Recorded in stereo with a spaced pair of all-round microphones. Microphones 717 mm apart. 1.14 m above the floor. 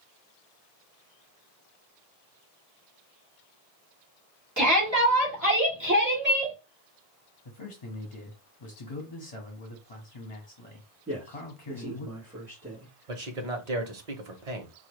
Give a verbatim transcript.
ten dollars? Are you kidding me? The first thing they did was to go to the cellar where the plaster mass lay. Yes, Carl carried this was my first day. But she could not dare to speak of her pain.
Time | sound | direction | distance
4.6 | a shout | 25° right (ahead or behind) | 2.5 m
7.5 | a man speaking | 45° left (ahead or behind) | 1.0 m
11.1 | a man speaking | 5° right (ahead or behind) | 1.9 m
13.1 | a man speaking | 60° right (ahead or behind) | 1.0 m